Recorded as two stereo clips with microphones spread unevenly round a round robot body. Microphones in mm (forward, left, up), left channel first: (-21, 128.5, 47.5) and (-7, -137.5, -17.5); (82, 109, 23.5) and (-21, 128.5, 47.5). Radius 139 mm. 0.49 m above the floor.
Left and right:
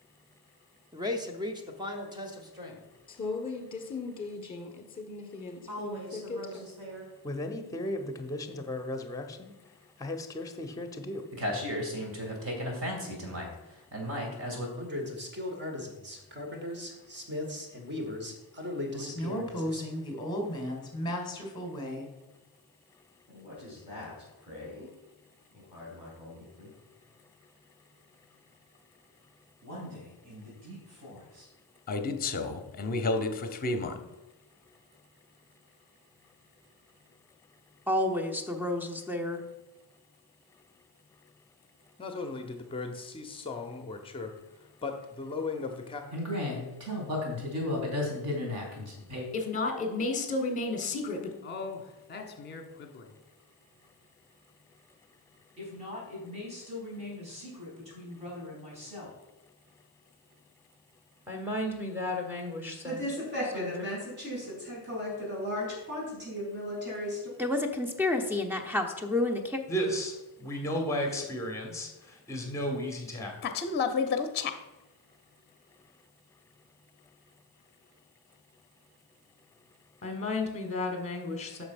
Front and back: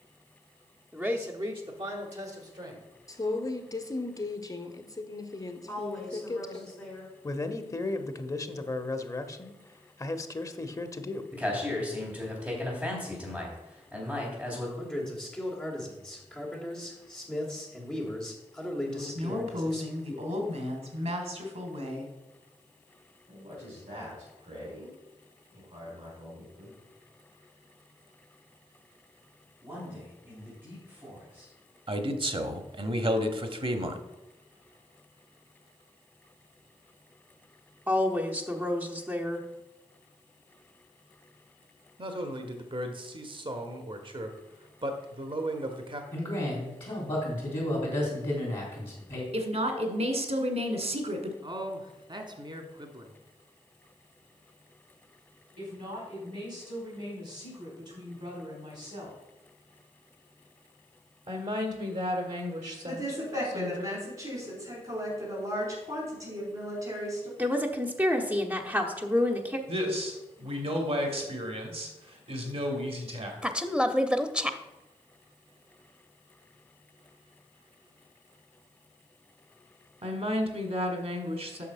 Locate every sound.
0.9 s a man speaking: 105° right, 0.8 m; by 2.8 s 155° right, 2.0 m
3.1 s a woman speaking: 15° left, 1.7 m
5.7 s a woman speaking: 80° right, 5.5 m
7.2 s a man speaking: 5° left, 0.8 m
11.3 s a man speaking: 110° right, 2.5 m
14.8 s a man speaking: 80° right, 1.8 m
18.9 s a woman speaking: 175° left, 2.5 m
23.3 s a man speaking: 155° right, 4 m
29.6 s a man speaking: 120° right, 4 m
31.9 s a man speaking: 150° left, 1.0 m
37.9 s a woman speaking: 110° right, 0.8 m
42.0 s a man speaking: 170° left, 0.9 m
46.1 s a man speaking: 60° right, 3 m
49.3 s a woman speaking: 160° left, 1.8 m
51.4 s a man speaking: 140° left, 1.3 m
55.6 s a woman speaking: 150° right, 4 m
61.3 s a woman speaking: 160° right, 1.8 m
62.8 s a woman speaking: 135° right, 4.5 m
67.4 s a woman speaking: 110° right, 0.9 m
69.7 s a man speaking: straight behind, 1.6 m
73.4 s a woman speaking: 70° left, 0.7 m
80.0 s a woman speaking: 165° left, 1.9 m